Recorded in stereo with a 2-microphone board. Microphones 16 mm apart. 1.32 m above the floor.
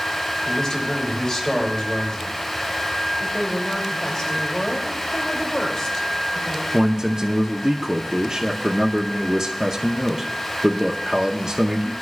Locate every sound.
0.5 s a man speaking: 55° left (ahead or behind), 4 m
3.2 s a woman speaking: 45° left (ahead or behind), 3 m
6.7 s a man speaking: 55° right (ahead or behind), 0.8 m